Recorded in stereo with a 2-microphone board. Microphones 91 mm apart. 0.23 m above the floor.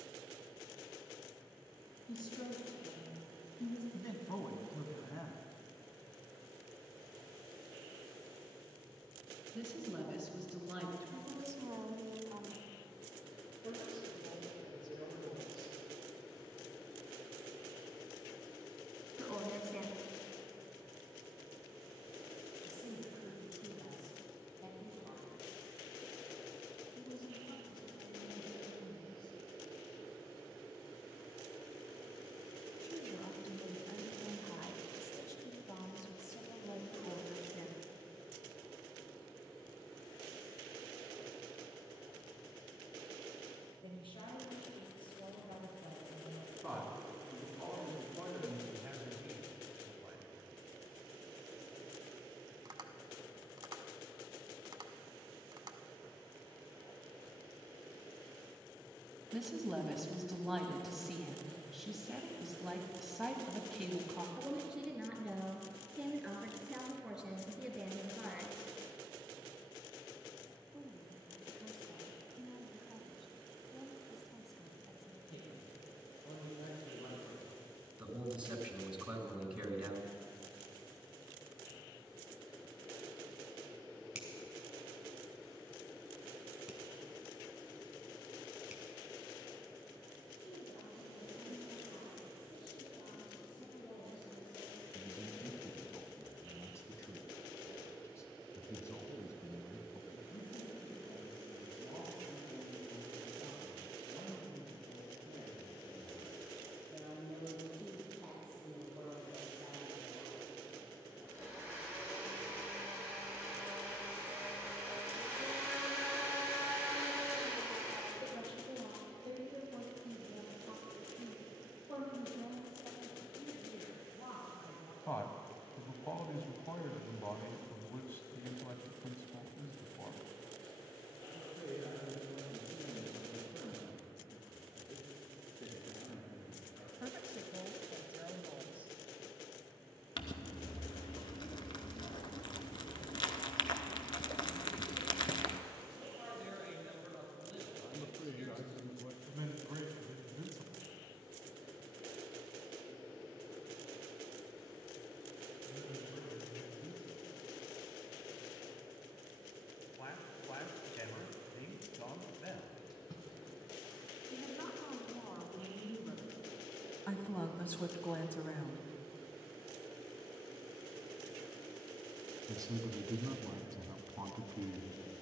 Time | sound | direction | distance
2.1 | a woman speaking | 50° left (ahead or behind) | 2.5 m
3.9 | a man speaking | 45° left (ahead or behind) | 1.8 m
9.5 | a woman speaking | centre (ahead or behind) | 3.5 m
11.0 | a woman speaking | 35° right (ahead or behind) | 1.3 m
13.6 | a woman speaking | 65° left (ahead or behind) | 5 m
19.2 | a woman speaking | centre (ahead or behind) | 1.9 m
22.6 | a woman speaking | 45° left (ahead or behind) | 6 m
26.9 | a woman speaking | 55° left (ahead or behind) | 3 m
32.8 | a woman speaking | 35° left (ahead or behind) | 1.7 m
36.9 | a woman speaking | 35° left (ahead or behind) | 2 m
43.8 | a woman speaking | 70° left (ahead or behind) | 3.5 m
46.6 | a man speaking | 10° left (ahead or behind) | 3 m
48.7 | a man speaking | 15° right (ahead or behind) | 1.6 m
52.6 | tapping | 50° right (ahead or behind) | 0.8 m
59.3 | a woman speaking | centre (ahead or behind) | 1.5 m
64.4 | a woman speaking | 5° right (ahead or behind) | 4 m
70.7 | a woman speaking | centre (ahead or behind) | 1.8 m
75.3 | a man speaking | 75° left (ahead or behind) | 5 m
78.0 | a man speaking | 15° right (ahead or behind) | 2 m
84.2 | a finger snap | 10° right (ahead or behind) | 2.5 m
90.4 | a woman speaking | 60° left (ahead or behind) | 6 m
94.9 | a man speaking | 30° left (ahead or behind) | 1.6 m
100.1 | a man speaking | 75° left (ahead or behind) | 5 m
106.9 | a woman speaking | 40° left (ahead or behind) | 4 m
111.2 | a blender | 25° left (ahead or behind) | 4 m
118.2 | a woman speaking | 45° left (ahead or behind) | 4 m
123.4 | a woman speaking | 55° left (ahead or behind) | 2.5 m
125.1 | a man speaking | 25° left (ahead or behind) | 1.1 m
131.2 | a man speaking | 35° left (ahead or behind) | 3 m
137.0 | a woman speaking | 20° right (ahead or behind) | 1.0 m
140.2 | crumpling | 65° left (ahead or behind) | 0.6 m
145.9 | a man speaking | 5° left (ahead or behind) | 4.5 m
147.8 | a man speaking | 40° left (ahead or behind) | 1.3 m
149.3 | a man speaking | 40° right (ahead or behind) | 1.4 m
155.7 | a man speaking | 45° left (ahead or behind) | 3.5 m
160.0 | a man speaking | 35° left (ahead or behind) | 1.2 m
162.9 | a splash | 45° left (ahead or behind) | 2 m
164.3 | a woman speaking | 25° left (ahead or behind) | 2 m
167.1 | a woman speaking | 20° left (ahead or behind) | 1.2 m
172.5 | a man speaking | 40° right (ahead or behind) | 2.0 m